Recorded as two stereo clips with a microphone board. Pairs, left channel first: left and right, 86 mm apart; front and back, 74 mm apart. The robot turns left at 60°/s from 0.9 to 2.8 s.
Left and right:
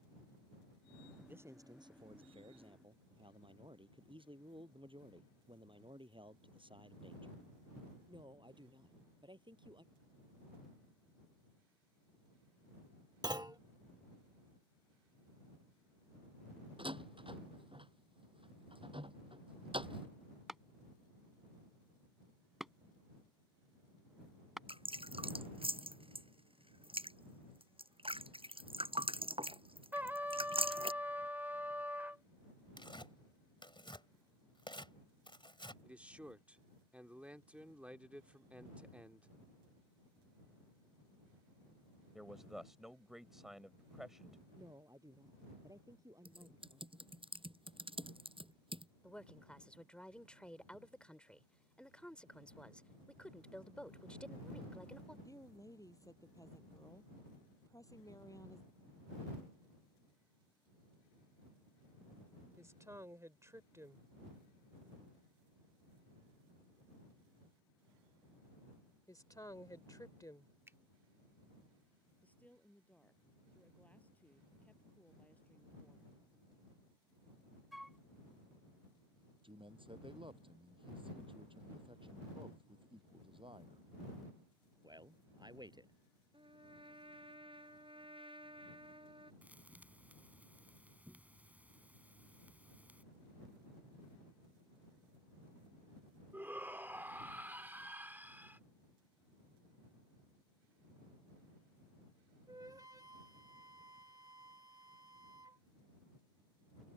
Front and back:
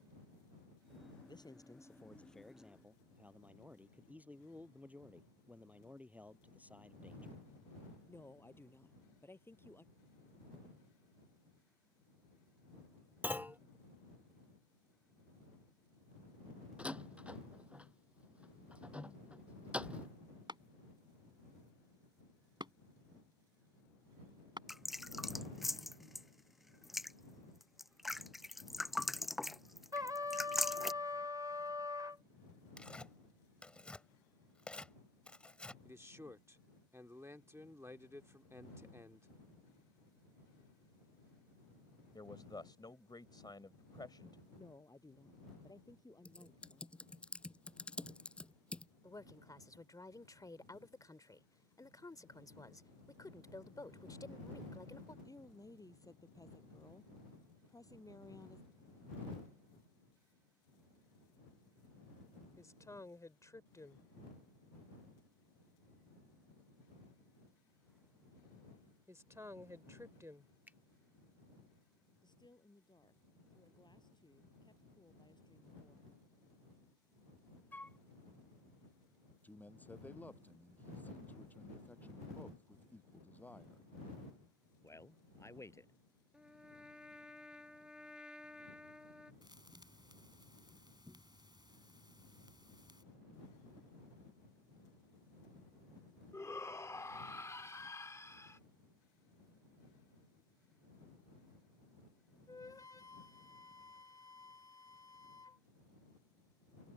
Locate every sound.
1.2 s a man speaking: 15° right; by 7.4 s 110° right
8.1 s a woman speaking: 60° right
13.2 s a clunk: 120° right
16.8 s a door slam: 105° right
20.5 s a clap: 175° right
24.7 s dripping: 95° right
29.9 s a trumpet: 155° right
32.8 s tearing paper: 75° left
35.9 s a man speaking: 155° right
42.1 s a man speaking: 5° right
44.6 s a woman speaking: 35° right
46.2 s typing on a keyboard: 75° right
49.0 s a woman speaking: 15° left
55.2 s a woman speaking: 40° left
62.6 s a woman speaking: 35° right
69.1 s a woman speaking: 135° left
70.7 s a finger snap: 130° right
72.2 s a woman speaking: 15° left
77.7 s a flute: straight ahead
79.4 s a man speaking: 70° right
84.8 s a man speaking: 50° right
86.3 s a trumpet: 100° right
89.4 s a thud: 160° right
96.3 s a shout: 30° right
102.5 s a flute: 40° right